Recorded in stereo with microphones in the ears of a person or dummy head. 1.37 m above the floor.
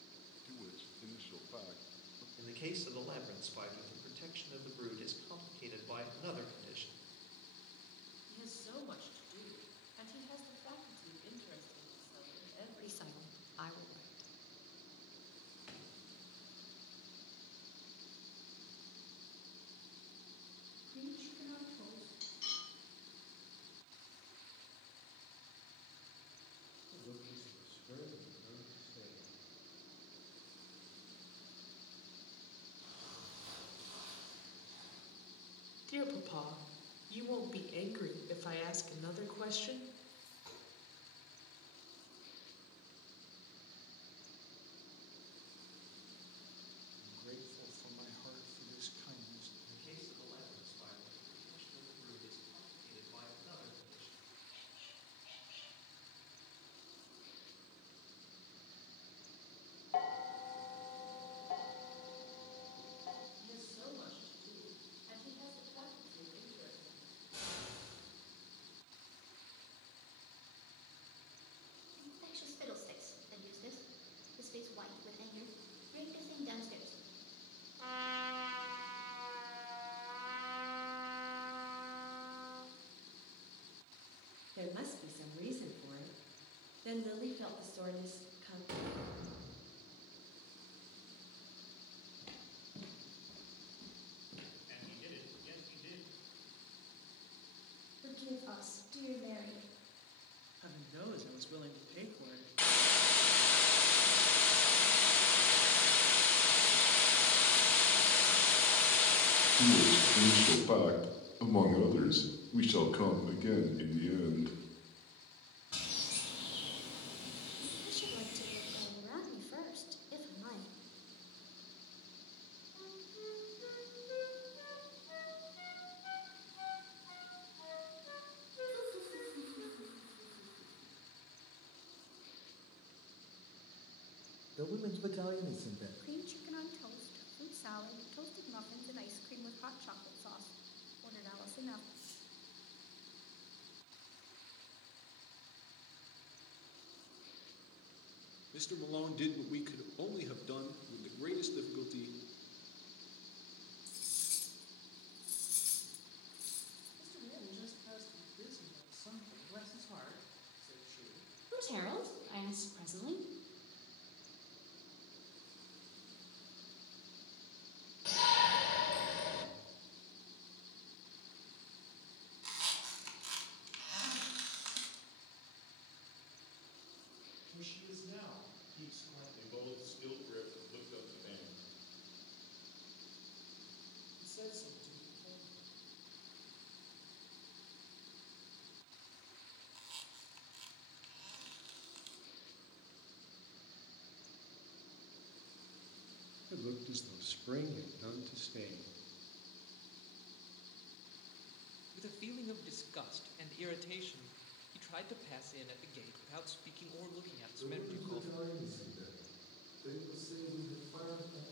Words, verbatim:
to which initial fact. In the case of the labyrinth spider, the protection of the brood is complicated by another condition. He has so much to do, and he has the faculty of interesting himself in every cycle. I will write. Cream chicken on toast. Look, he's very, very steady. Dear Papa, you won't be angry if I ask another question? I'm grateful from my heart for this kindness. In the case of the labyrinth spider, the protection of the brood is complicated by another condition. He has so much to do, and he has the faculty of interest. Infectious fiddlesticks, I use this. His face white with anger. Bring the thing downstairs. There must be some reason for it. Then Lily felt the soreness come. And he did it. Yes, he did. Forgive us, dear Mary. Heaven knows I was willing to pay for it. To which initial fact, among others, we shall come again in the end. I should like to get going around me first, if I might. The women's battalion is in bed. Cream chicken on toast, fruit salad, toasted muffins, and ice cream with hot chocolate sauce. Ordered Allison up. Mister Malone did what we could only have done with the greatest difficulty. Mister Malone just passed through busy about something. Bless his heart, said she. Who's Harold? I asked presently. Where she is now, he exclaimed. They both still gripped and looked up the man. He said something to me. It looked as though spring had come to stay. With a feeling of disgust and irritation, he tried to pass in at the gate without speaking or looking at Smerdyakov.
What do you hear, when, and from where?
0.5 s a man speaking: 5° left (ahead or behind), 0.5 m
2.4 s a man speaking: 55° right (ahead or behind), 1.1 m
8.3 s a woman speaking: 50° left (ahead or behind), 1.2 m
12.8 s a woman speaking: 80° left, 0.7 m
15.7 s a drawer: 5° right (ahead or behind), 1.8 m
20.9 s a woman speaking: 55° right (ahead or behind), 1.2 m
22.2 s cutlery clinking: 30° left (ahead or behind), 2 m
26.9 s a man speaking: 25° left (ahead or behind), 1.2 m
32.8 s a zipper: 75° right (ahead or behind), 4 m
35.9 s a woman speaking: 80° left, 1.0 m
40.1 s a dropped coin: 15° right (ahead or behind), 4 m
47.0 s a man speaking: 80° right, 0.7 m
49.6 s a man speaking: 10° left (ahead or behind), 3.5 m
54.5 s a squeak: 65° left (ahead or behind), 2.5 m
59.9 s a bell: 55° left (ahead or behind), 0.5 m
63.4 s a woman speaking: 50° right (ahead or behind), 4 m
67.3 s an explosion: 30° right (ahead or behind), 3 m
72.0 s a woman speaking: 55° right (ahead or behind), 1.3 m
77.8 s a trumpet: 25° right (ahead or behind), 0.8 m
84.6 s a woman speaking: 80° right, 0.7 m
88.7 s an explosion: 60° right (ahead or behind), 1.3 m
92.2 s footsteps: 15° right (ahead or behind), 1.4 m; by 95.5 s 55° right (ahead or behind), 2.5 m
94.7 s a man speaking: 65° left (ahead or behind), 2.5 m
98.0 s a woman speaking: 20° right (ahead or behind), 1.7 m
100.6 s a woman speaking: 65° right (ahead or behind), 0.8 m
102.6 s a hiss: 10° left (ahead or behind), 0.6 m
109.6 s a man speaking: 30° left (ahead or behind), 1.2 m
115.7 s a bird: 5° right (ahead or behind), 3.5 m
117.8 s a woman speaking: 75° left (ahead or behind), 1.1 m
122.7 s a flute: 25° left (ahead or behind), 1.6 m
128.7 s laughter: 60° right (ahead or behind), 2.5 m
134.6 s a man speaking: 35° right (ahead or behind), 0.6 m
136.0 s a woman speaking: 60° left (ahead or behind), 0.7 m
141.9 s crumpling: 40° right (ahead or behind), 3 m
148.5 s a man speaking: 65° left (ahead or behind), 0.8 m
151.3 s a ringtone: 15° right (ahead or behind), 0.8 m
153.9 s cutlery clinking: 50° left (ahead or behind), 1.4 m
157.0 s a man speaking: 15° right (ahead or behind), 1.2 m
161.5 s a woman speaking: 25° right (ahead or behind), 0.9 m
168.1 s a shout: 75° left (ahead or behind), 0.9 m
172.4 s a squeak: 80° right, 1.2 m
177.5 s a man speaking: 70° right (ahead or behind), 2.5 m
179.3 s a man speaking: 70° left (ahead or behind), 1.4 m
184.2 s a man speaking: 80° left, 3 m
189.7 s a squeak: 35° right (ahead or behind), 0.8 m
196.5 s a man speaking: 70° right (ahead or behind), 0.6 m
201.9 s a man speaking: 35° left (ahead or behind), 0.6 m
207.6 s a man speaking: 85° right, 2.5 m